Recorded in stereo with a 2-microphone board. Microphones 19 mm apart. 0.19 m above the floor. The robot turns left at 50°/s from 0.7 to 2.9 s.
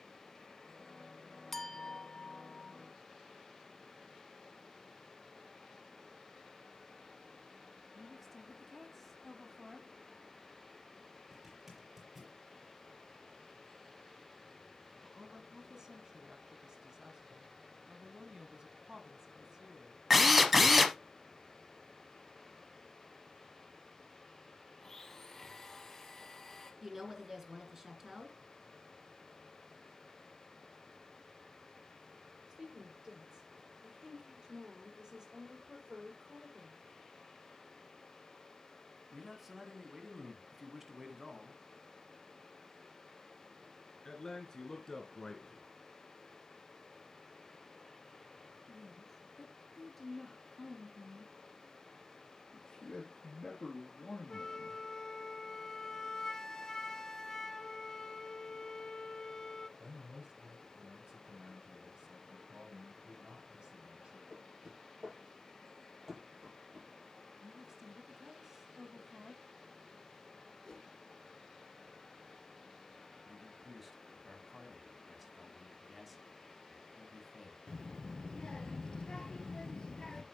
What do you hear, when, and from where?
1.5 s a clink: 160° left, 1.2 m; by 2.7 s 100° left, 1.2 m
8.0 s a woman speaking: 5° left (ahead or behind), 1.0 m
11.3 s a zipper: 20° right (ahead or behind), 5 m
15.0 s a woman speaking: 35° right (ahead or behind), 1.3 m
20.1 s a drill: 5° right (ahead or behind), 1.0 m
24.8 s a blender: 25° left (ahead or behind), 1.4 m
26.8 s a woman speaking: 20° right (ahead or behind), 2 m
32.5 s a woman speaking: 45° right (ahead or behind), 5 m
39.1 s a man speaking: 15° right (ahead or behind), 1.8 m
44.0 s a man speaking: 35° left (ahead or behind), 1.8 m
48.7 s a woman speaking: 10° left (ahead or behind), 3 m
52.5 s a man speaking: 40° left (ahead or behind), 2.5 m
54.3 s a flute: 35° left (ahead or behind), 1.0 m
59.8 s a man speaking: 80° right, 6 m
64.3 s knocking: 35° right (ahead or behind), 4 m
67.4 s a woman speaking: 20° right (ahead or behind), 1.4 m
70.6 s a whoosh: 40° left (ahead or behind), 1.0 m
73.3 s a man speaking: centre (ahead or behind), 1.6 m
77.7 s a child speaking: 50° left (ahead or behind), 2 m